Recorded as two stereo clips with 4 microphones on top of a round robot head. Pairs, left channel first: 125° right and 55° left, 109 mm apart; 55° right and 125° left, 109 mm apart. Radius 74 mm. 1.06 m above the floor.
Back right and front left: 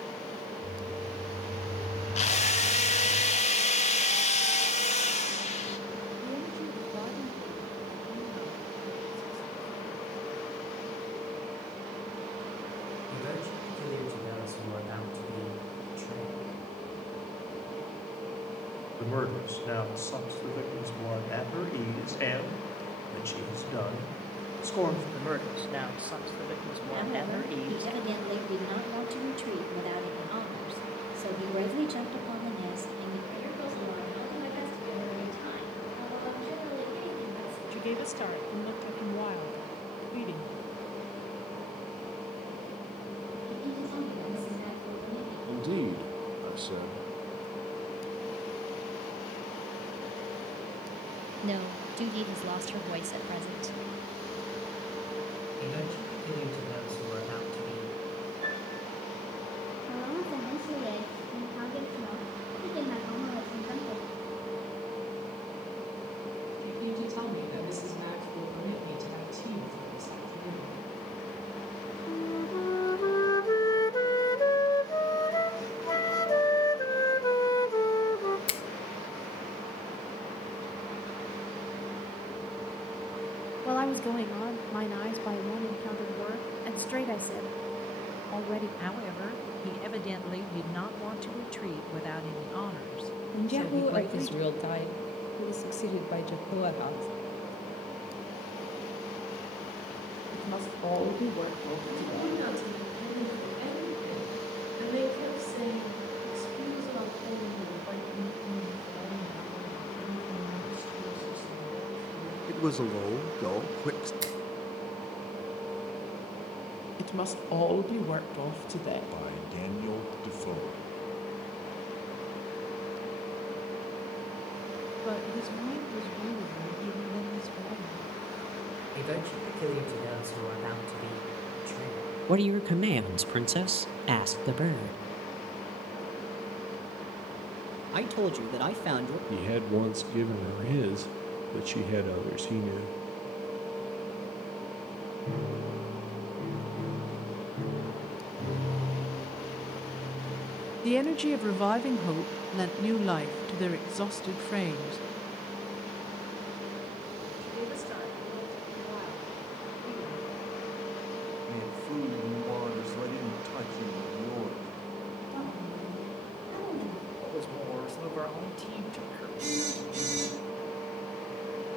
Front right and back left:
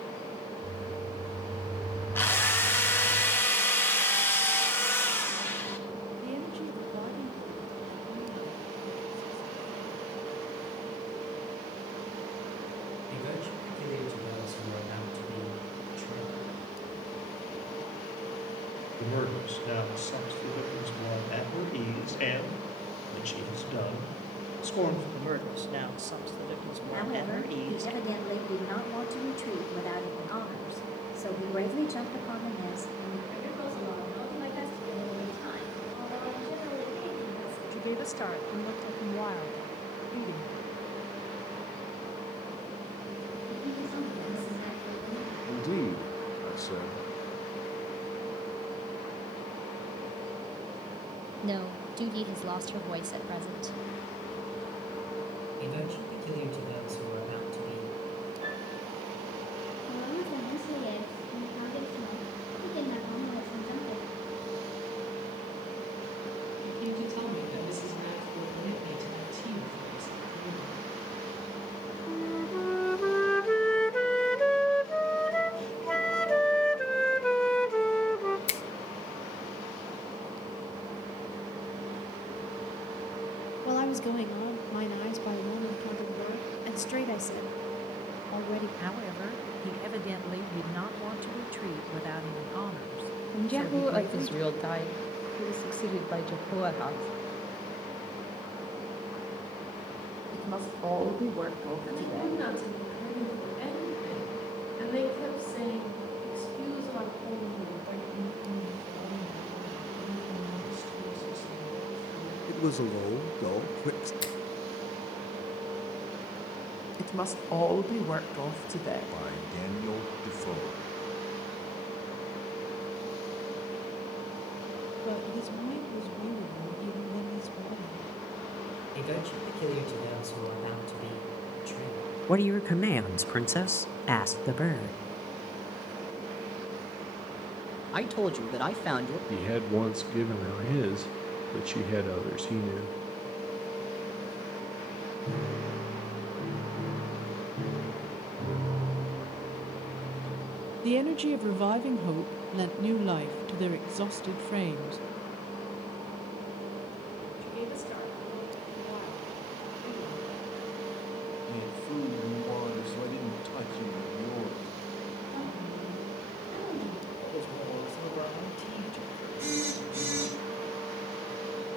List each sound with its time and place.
0.6 s a bird: 75° left, 8.5 m
2.1 s a drill: 125° right, 2.0 m
6.2 s a woman speaking: 110° left, 2 m
13.1 s a man speaking: 120° left, 5.5 m
19.0 s a man speaking: 60° right, 2.5 m
25.1 s a man speaking: 130° left, 1.3 m
26.9 s a woman speaking: 15° left, 2.5 m
33.3 s a woman speaking: 55° left, 9 m
37.7 s a woman speaking: 110° right, 1.1 m
43.5 s a woman speaking: 90° left, 6.5 m
45.5 s a man speaking: 10° left, 1.3 m
51.4 s a woman speaking: 75° left, 0.8 m
55.6 s a man speaking: 150° left, 6 m
58.4 s a piano: 85° left, 10 m
59.9 s a woman speaking: 30° right, 2.5 m
66.6 s a woman speaking: 115° left, 7.5 m
72.1 s a flute: 135° right, 0.6 m
78.5 s a finger snap: 85° right, 0.6 m
83.7 s a woman speaking: 50° right, 1.1 m
88.8 s a woman speaking: 165° left, 0.7 m
93.3 s a woman speaking: 130° right, 1.3 m
100.3 s a woman speaking: 165° right, 1.8 m
101.9 s a woman speaking: 25° left, 7.5 m
107.8 s a woman speaking: 130° left, 6.5 m
112.5 s a man speaking: 45° right, 0.5 m
114.2 s a finger snap: 5° right, 1.4 m
117.0 s a woman speaking: 120° right, 1.4 m
119.1 s a man speaking: 115° right, 1.5 m
125.0 s a woman speaking: 45° right, 1.5 m
128.9 s a man speaking: 20° right, 3.5 m
132.3 s a woman speaking: 15° left, 0.6 m
137.9 s a man speaking: 30° left, 0.7 m
139.3 s a man speaking: 45° left, 0.6 m
145.2 s a piano: 80° left, 7 m
150.8 s a woman speaking: 145° left, 0.6 m
157.4 s a woman speaking: 15° right, 3.5 m
161.5 s a man speaking: 5° right, 1.8 m
165.3 s a woman speaking: 100° left, 7 m
167.2 s a man speaking: 40° right, 2.5 m
169.4 s a phone buzzing: 55° left, 7 m